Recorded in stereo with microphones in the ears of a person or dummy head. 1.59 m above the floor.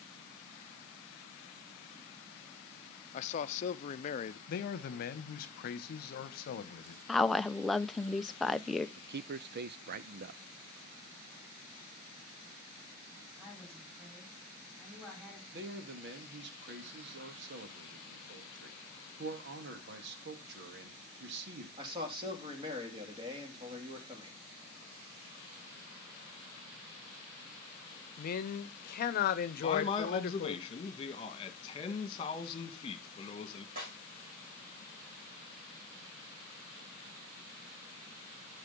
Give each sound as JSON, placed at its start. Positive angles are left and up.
{"t": 3.1, "sound": "a man speaking", "side_deg": 40, "distance_m": 0.7}
{"t": 4.5, "sound": "a man speaking", "side_deg": 55, "distance_m": 1.0}
{"t": 7.1, "sound": "a woman speaking", "side_deg": 5, "distance_m": 0.6}
{"t": 9.0, "sound": "a man speaking", "side_deg": -55, "distance_m": 0.5}
{"t": 13.4, "sound": "a woman speaking", "side_deg": 0, "distance_m": 5.5}
{"t": 15.5, "sound": "a man speaking", "side_deg": -65, "distance_m": 1.9}
{"t": 21.8, "sound": "a man speaking", "side_deg": -25, "distance_m": 3.0}
{"t": 28.2, "sound": "a man speaking", "side_deg": 50, "distance_m": 0.9}
{"t": 29.6, "sound": "a man speaking", "side_deg": 30, "distance_m": 1.9}
{"t": 33.8, "sound": "breaking glass", "side_deg": -40, "distance_m": 6.0}